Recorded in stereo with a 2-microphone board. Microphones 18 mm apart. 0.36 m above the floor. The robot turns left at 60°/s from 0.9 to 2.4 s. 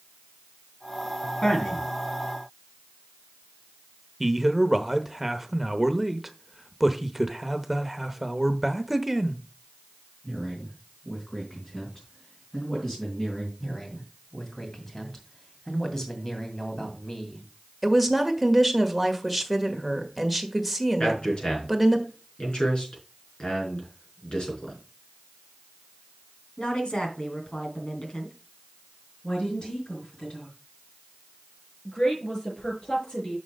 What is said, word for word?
Fanny. He had arrived half an hour late, but he could have that half hour back again. Nearing with great contempt. And what does Veneering? Nearing with great contempt. And what does Veneering know about me? It was not a condition of life which fitted her, and she could see in it. Chapter ten. But in the interest and discipline. Not exactly, replied the mendicant. Why didn't he go for the dog? Great was the perplexity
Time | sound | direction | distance
1.4 | a man speaking | 50° left (ahead or behind) | 3.5 m
4.2 | a man speaking | 15° right (ahead or behind) | 0.8 m
10.2 | a man speaking | 35° left (ahead or behind) | 4 m
13.6 | a man speaking | 30° left (ahead or behind) | 2 m
17.8 | a woman speaking | centre (ahead or behind) | 1.4 m
21.0 | a man speaking | 75° left (ahead or behind) | 4.5 m
26.6 | a woman speaking | 70° left (ahead or behind) | 2.5 m
29.2 | a woman speaking | 60° left (ahead or behind) | 5 m
31.9 | a woman speaking | 55° left (ahead or behind) | 5 m